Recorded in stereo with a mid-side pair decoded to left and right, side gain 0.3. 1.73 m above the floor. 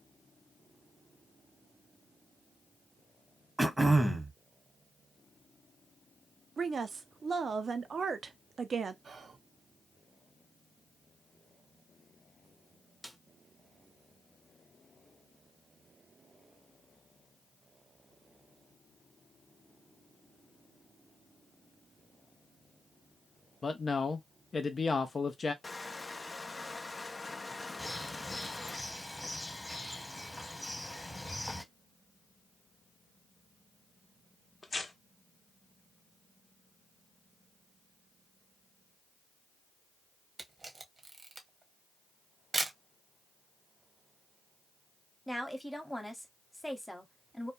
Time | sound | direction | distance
3.6 | throat clearing | 20° right | 0.9 m
6.6 | a woman speaking | 60° right | 0.5 m
9.0 | whispering | 65° right | 0.6 m
13.0 | a snare drum | 5° right | 0.8 m
23.6 | a man speaking | 45° left | 0.6 m
25.6 | crushing | 35° left | 0.6 m
27.8 | a bird | 15° left | 1.3 m
34.6 | tearing paper | 35° left | 0.9 m
40.4 | a camera shutter | 45° right | 0.8 m
45.3 | a woman speaking | 5° left | 1.1 m